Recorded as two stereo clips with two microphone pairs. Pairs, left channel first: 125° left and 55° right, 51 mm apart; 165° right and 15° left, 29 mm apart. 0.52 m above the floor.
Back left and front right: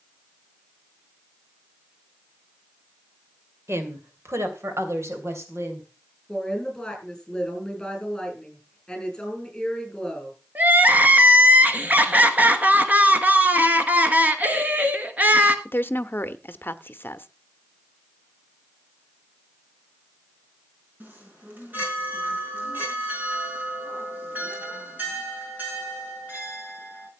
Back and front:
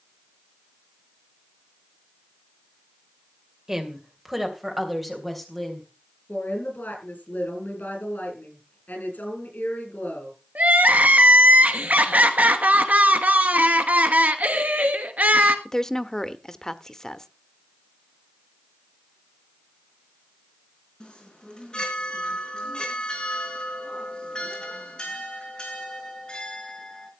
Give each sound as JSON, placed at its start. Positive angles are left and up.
{"t": 3.7, "sound": "a woman speaking", "azimuth_deg": -55, "distance_m": 2.5}
{"t": 6.3, "sound": "a woman speaking", "azimuth_deg": -155, "distance_m": 9.0}
{"t": 10.6, "sound": "crying", "azimuth_deg": 0, "distance_m": 1.4}
{"t": 15.7, "sound": "a woman speaking", "azimuth_deg": 140, "distance_m": 0.8}
{"t": 21.0, "sound": "a chime", "azimuth_deg": -105, "distance_m": 5.0}